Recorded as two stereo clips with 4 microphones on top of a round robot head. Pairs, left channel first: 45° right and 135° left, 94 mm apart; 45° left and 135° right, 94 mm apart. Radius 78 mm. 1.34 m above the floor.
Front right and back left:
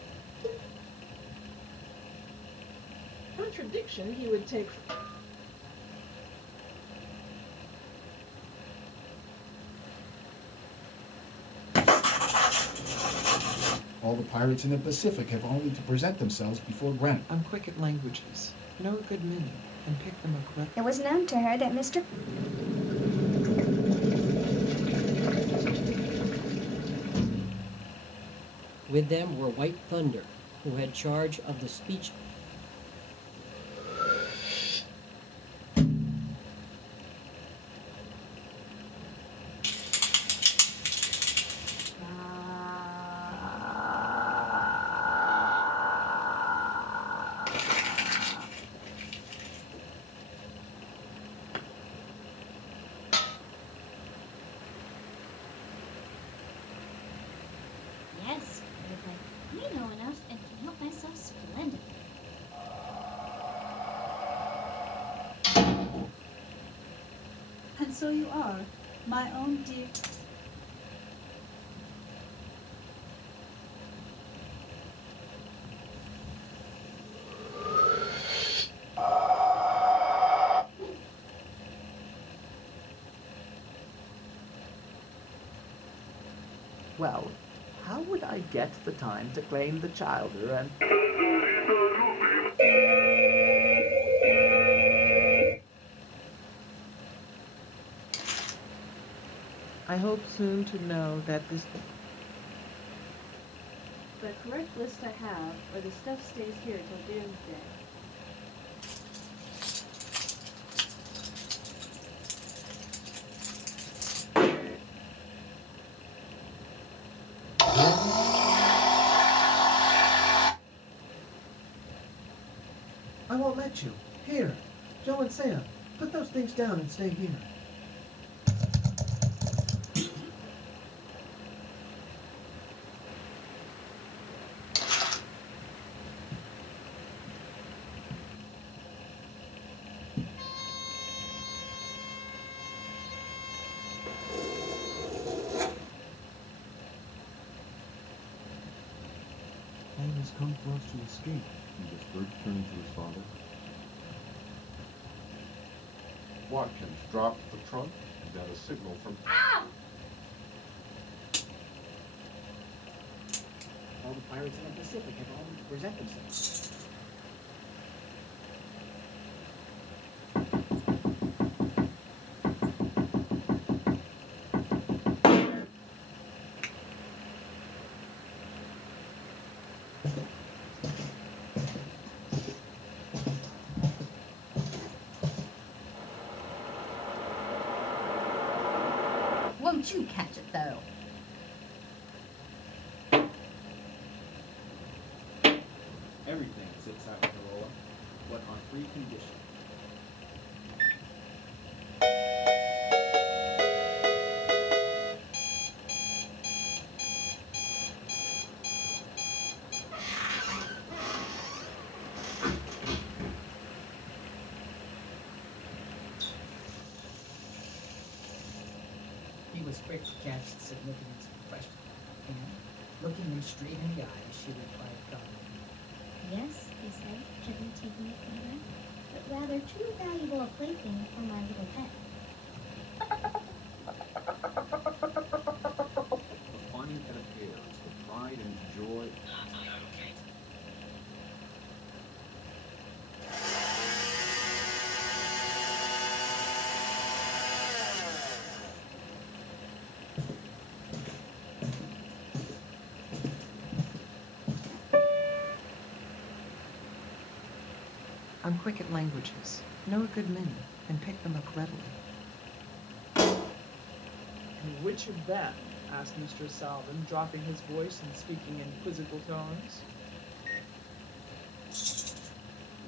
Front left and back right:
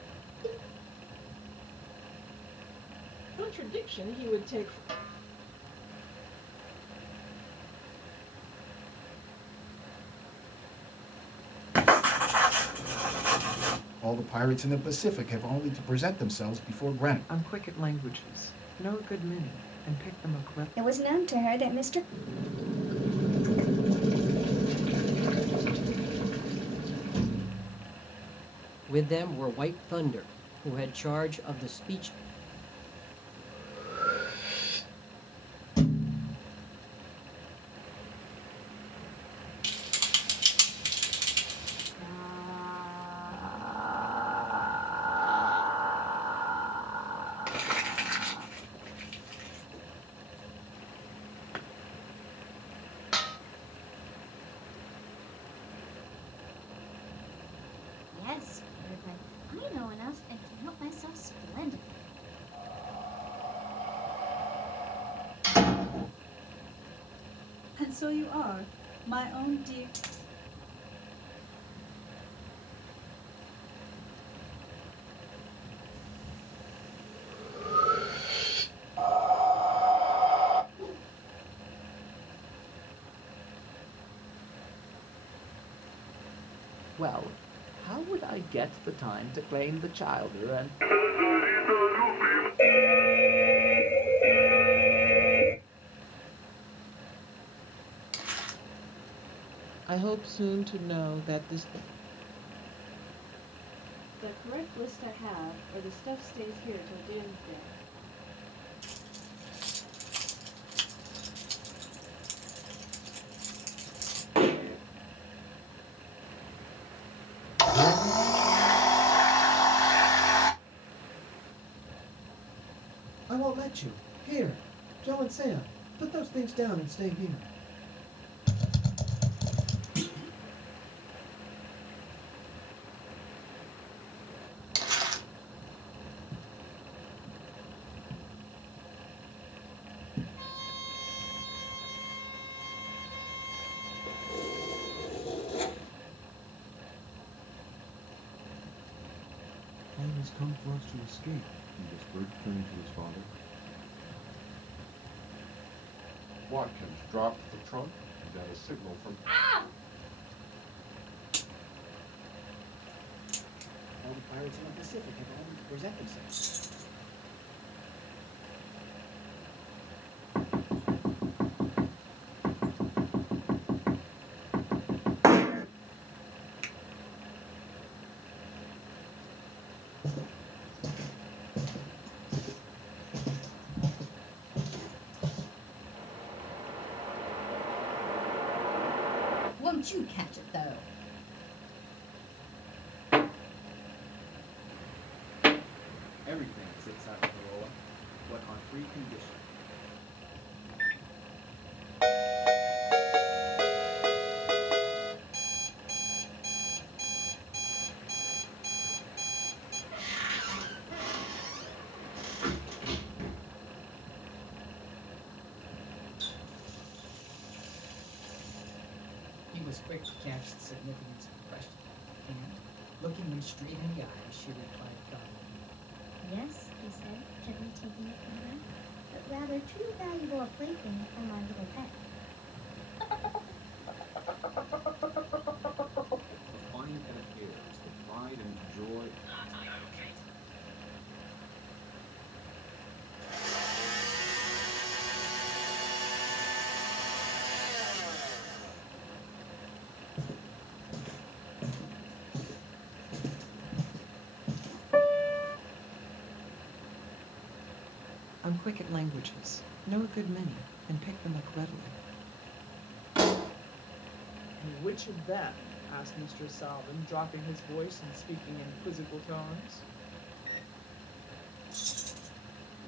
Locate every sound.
0.4 s a cowbell: 175° right, 1.2 m
3.4 s a woman speaking: 105° right, 3 m
4.9 s a snare drum: 110° right, 3.5 m
11.8 s writing: 60° right, 2.0 m
14.0 s a man speaking: 40° right, 1.3 m
17.3 s a woman speaking: 120° left, 0.8 m
20.8 s a woman speaking: 135° right, 1.1 m
22.1 s boiling: 120° right, 3 m
27.1 s a thud: 115° right, 1.7 m
28.9 s a man speaking: 130° left, 0.5 m
32.2 s breathing: 60° right, 1.9 m
35.8 s a thud: 15° left, 1.4 m
39.6 s typing on a keyboard: 105° right, 0.8 m
42.0 s frying: 105° right, 3 m
47.5 s crumpling: 60° right, 1.6 m
53.1 s dishes clattering: 45° right, 0.7 m
58.1 s a woman speaking: 75° right, 1.2 m
62.5 s breathing: 120° right, 1.1 m
65.4 s a door slam: 70° right, 1.7 m
67.8 s a woman speaking: 105° right, 3 m
69.9 s a dropped coin: 175° left, 1.5 m
75.9 s breathing: straight behind, 1.1 m
79.0 s breathing: 145° right, 1.1 m
80.7 s a whoosh: 85° right, 1.8 m
87.0 s a man speaking: 170° right, 0.8 m
90.8 s singing: 60° right, 1.2 m
92.6 s an alarm: 115° left, 1.1 m
98.1 s crumpling: 60° right, 1.1 m
99.9 s a woman speaking: 115° right, 0.7 m
101.8 s a snare drum: 165° right, 2.0 m
104.2 s a woman speaking: 110° right, 2.5 m
108.8 s keys jangling: 125° right, 1.7 m
114.3 s hammering: 140° right, 0.8 m
117.6 s a blender: 10° right, 0.6 m
123.3 s a man speaking: 155° right, 1.7 m
128.5 s typing on a keyboard: 80° left, 1.2 m
129.9 s a clunk: 150° left, 1.0 m
134.8 s crumpling: 90° right, 1.4 m
136.3 s a thud: 75° right, 0.7 m
140.4 s a trumpet: 75° right, 2.5 m
144.1 s keys jangling: 75° left, 0.6 m
150.0 s a man speaking: 105° right, 0.6 m
156.5 s a man speaking: straight behind, 2.5 m
159.3 s a shout: 105° right, 1.3 m
161.3 s a crack: 135° right, 2.0 m
164.0 s a man speaking: 150° right, 1.4 m
166.3 s keys jangling: 155° right, 1.9 m
170.3 s knocking: 60° right, 1.7 m
175.2 s hammering: 75° right, 0.6 m
176.6 s a finger snap: 125° right, 1.6 m
180.0 s footsteps: 75° right, 1.9 m; by 185.5 s 170° right, 3 m
185.9 s a whoosh: 170° right, 2.5 m
189.6 s a woman speaking: 35° left, 0.8 m
193.1 s hammering: 150° left, 0.6 m
196.3 s a man speaking: 80° right, 1.1 m
200.7 s a microwave: 120° left, 0.5 m
202.0 s a ringtone: 155° left, 1.5 m
205.2 s an alarm clock: 75° right, 1.3 m
209.9 s a cupboard door: 165° right, 2.0 m
216.2 s a running tap: 110° right, 3.5 m
219.5 s a man speaking: 120° right, 3 m
226.2 s a woman speaking: 75° right, 2.5 m
233.0 s laughter: 20° left, 0.7 m
236.5 s a man speaking: 110° right, 1.1 m
239.3 s whispering: 70° right, 1.6 m
243.2 s a blender: 110° right, 3 m
250.2 s footsteps: 5° left, 1.3 m; by 254.8 s 155° right, 2.5 m
254.9 s a piano: 125° left, 0.7 m
258.4 s a woman speaking: 130° right, 0.7 m
263.1 s a pop: 105° right, 3 m
264.6 s a woman speaking: 95° left, 0.9 m
270.4 s a microwave: 15° left, 0.6 m
271.7 s keys jangling: 90° right, 2.0 m